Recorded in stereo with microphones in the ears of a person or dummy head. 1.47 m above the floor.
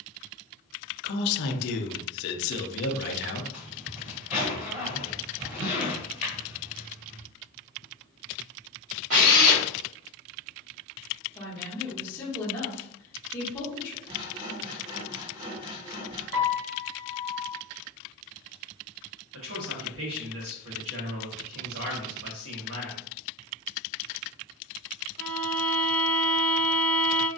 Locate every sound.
1.0 s a man speaking: 55° left (ahead or behind), 0.6 m
3.5 s a zipper: 15° right (ahead or behind), 1.5 m
9.1 s a drill: 80° right, 1.6 m
11.3 s a woman speaking: 15° left (ahead or behind), 1.0 m
14.1 s sawing: 25° right (ahead or behind), 1.0 m
16.3 s a piano: 65° right (ahead or behind), 0.8 m
19.3 s a man speaking: 75° right (ahead or behind), 1.1 m
25.2 s a violin: 60° right (ahead or behind), 0.6 m